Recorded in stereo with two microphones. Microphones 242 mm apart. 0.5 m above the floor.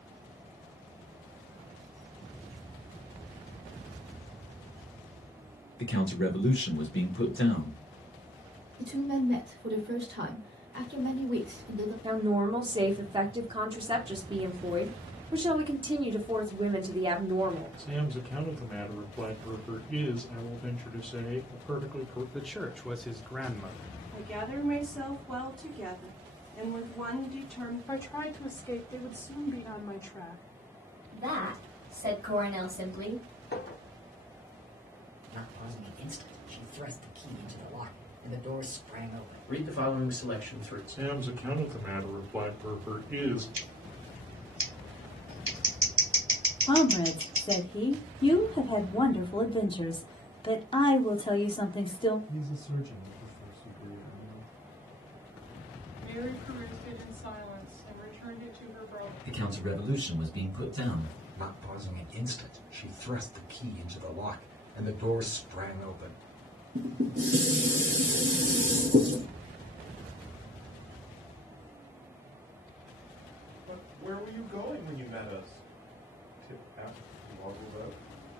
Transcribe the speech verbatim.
The counter-revolution was being put down. The two men met for the first time after many weeks in the... Now normal, safe, effective contraceptives be employed, or shall we continue to force women to the abnormal? Sam's account of the matter, replied Herbert, is, I will venture to say, a perfectly correct. The church was his grandmother. I gathered myself well together, and with one determined... If I tried to escape, they would soon be on my track. That, said Coronel simply. Not pausing an instant, she thrust the key into the lock, and the door sprang open. Read the following selection through. Sam's account of the matter, replied Herbert, is... Comrades, said he, you have had wonderful adventures, but I will tell you something still... He's a surgeon with the first degree. Mary perused it in silence and returned it to her brother. The counter-revolution was being put down. Not pausing an instant, she thrust the key into the lock, and the door sprang open. But where were you going when you met us? Tip asked, who wobbled up.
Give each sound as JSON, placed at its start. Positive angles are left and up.
{"t": 5.8, "sound": "a man speaking", "side_deg": 50, "distance_m": 1.2}
{"t": 8.8, "sound": "a woman speaking", "side_deg": -45, "distance_m": 1.2}
{"t": 12.0, "sound": "a woman speaking", "side_deg": -20, "distance_m": 0.7}
{"t": 17.8, "sound": "a man speaking", "side_deg": 5, "distance_m": 0.9}
{"t": 22.3, "sound": "a man speaking", "side_deg": 0, "distance_m": 0.7}
{"t": 24.1, "sound": "a woman speaking", "side_deg": 0, "distance_m": 1.4}
{"t": 27.9, "sound": "a woman speaking", "side_deg": 10, "distance_m": 0.8}
{"t": 31.1, "sound": "a woman speaking", "side_deg": -40, "distance_m": 2.5}
{"t": 33.5, "sound": "a clink", "side_deg": 45, "distance_m": 0.6}
{"t": 35.3, "sound": "a man speaking", "side_deg": -30, "distance_m": 1.3}
{"t": 39.5, "sound": "a man speaking", "side_deg": 65, "distance_m": 1.8}
{"t": 40.9, "sound": "a man speaking", "side_deg": -10, "distance_m": 1.2}
{"t": 43.6, "sound": "scissors", "side_deg": -60, "distance_m": 2.0}
{"t": 46.7, "sound": "a woman speaking", "side_deg": 20, "distance_m": 0.7}
{"t": 52.3, "sound": "a man speaking", "side_deg": 20, "distance_m": 2.0}
{"t": 56.0, "sound": "a woman speaking", "side_deg": 55, "distance_m": 1.9}
{"t": 59.2, "sound": "a man speaking", "side_deg": -70, "distance_m": 2.5}
{"t": 61.4, "sound": "a man speaking", "side_deg": -45, "distance_m": 2.5}
{"t": 66.8, "sound": "dishes clattering", "side_deg": -60, "distance_m": 2.0}
{"t": 73.7, "sound": "a man speaking", "side_deg": -40, "distance_m": 2.0}